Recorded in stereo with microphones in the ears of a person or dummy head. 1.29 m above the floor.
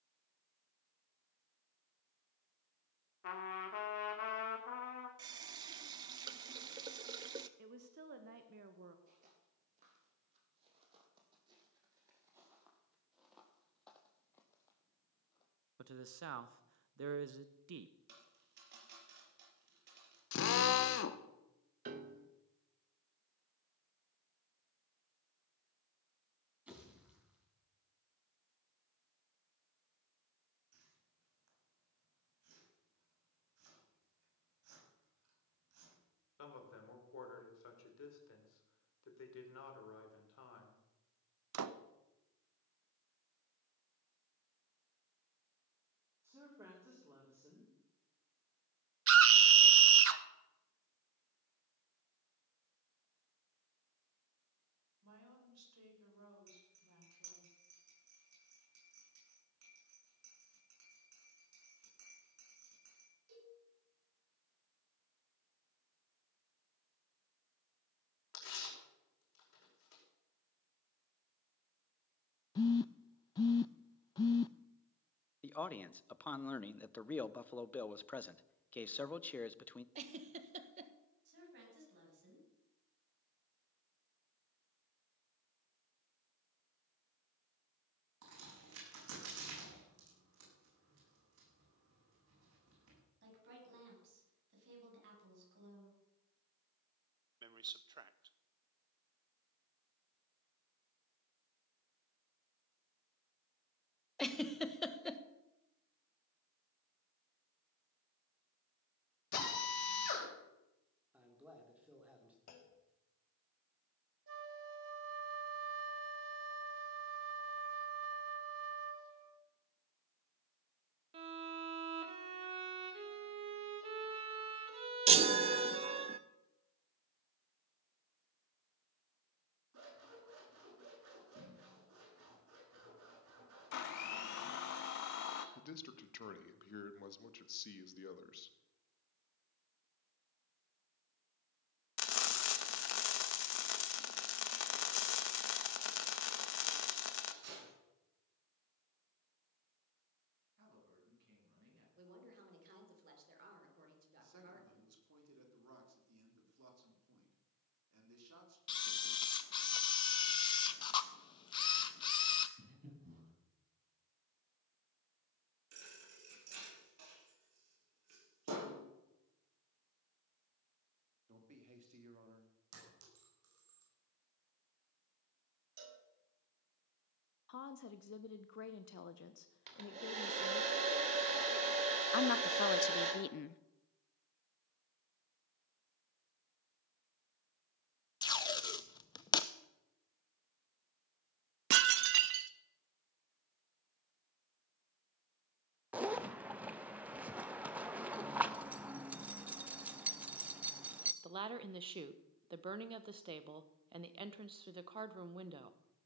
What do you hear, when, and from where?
3.2 s a trumpet: 40° left (ahead or behind), 1.9 m
5.2 s a running tap: 20° right (ahead or behind), 0.6 m
7.6 s a woman speaking: 50° right (ahead or behind), 1.4 m
9.1 s footsteps: 40° right (ahead or behind), 4 m; by 15.5 s 30° left (ahead or behind), 3 m
15.8 s a man speaking: 65° right (ahead or behind), 0.6 m
18.1 s a dropped coin: 55° right (ahead or behind), 5 m
20.3 s a drill: 65° left (ahead or behind), 1.2 m
21.9 s a piano: 40° right (ahead or behind), 1.6 m
26.7 s a pop: 5° right (ahead or behind), 4 m
30.7 s a whoosh: 85° right, 6 m
36.4 s a man speaking: 85° left, 4 m
41.5 s a door slam: 80° right, 0.9 m
46.2 s a woman speaking: 15° right (ahead or behind), 4 m
49.1 s a scream: 65° right (ahead or behind), 1.0 m
55.0 s a woman speaking: 90° right, 6 m
56.5 s cutlery clinking: 85° right, 8.5 m
63.3 s a cowbell: 80° right, 9 m
68.3 s tearing paper: 60° left (ahead or behind), 5 m
72.5 s a phone buzzing: 25° left (ahead or behind), 0.5 m
75.4 s a man speaking: 15° left (ahead or behind), 0.7 m
80.0 s a giggle: 35° right (ahead or behind), 1.4 m
81.2 s a woman speaking: 60° right (ahead or behind), 10 m
88.2 s a crack: 80° right, 7.5 m
93.2 s a woman speaking: 60° right (ahead or behind), 9.5 m
97.4 s a man speaking: 25° right (ahead or behind), 0.6 m
104.2 s a giggle: 5° left (ahead or behind), 1.2 m
109.3 s a drill: 60° left (ahead or behind), 6.5 m
111.1 s a man speaking: 5° right (ahead or behind), 3 m
112.5 s a clunk: 40° left (ahead or behind), 1.9 m
114.3 s a flute: 70° right (ahead or behind), 2.5 m
121.1 s a violin: 30° right (ahead or behind), 1.2 m
125.1 s a chime: 25° right (ahead or behind), 0.5 m
129.7 s scissors: 75° right (ahead or behind), 7.5 m
133.7 s a blender: 50° left (ahead or behind), 1.5 m
135.6 s a man speaking: 60° left (ahead or behind), 1.4 m
142.0 s frying: 60° left (ahead or behind), 1.2 m
147.4 s a gunshot: 55° right (ahead or behind), 6 m
150.6 s a man speaking: 50° right (ahead or behind), 8.5 m
151.9 s a woman speaking: 45° right (ahead or behind), 4 m
154.2 s a man speaking: 85° right, 4 m
158.7 s a camera shutter: 30° left (ahead or behind), 0.8 m
162.6 s breathing: 40° right (ahead or behind), 4.5 m
165.7 s a thud: 85° right, 8 m
171.3 s a man speaking: 40° right (ahead or behind), 2 m
172.7 s a clink: 90° right, 6 m
175.8 s a cowbell: 60° right (ahead or behind), 3.5 m
177.5 s a woman speaking: 55° left (ahead or behind), 1.0 m
179.7 s a hair dryer: 35° right (ahead or behind), 3 m
182.1 s a woman speaking: 55° left (ahead or behind), 0.6 m
188.2 s tape being pulled: 20° left (ahead or behind), 0.6 m
191.7 s dishes clattering: 55° right (ahead or behind), 0.6 m
195.9 s a zipper: 10° right (ahead or behind), 0.5 m
201.2 s a woman speaking: 30° right (ahead or behind), 0.9 m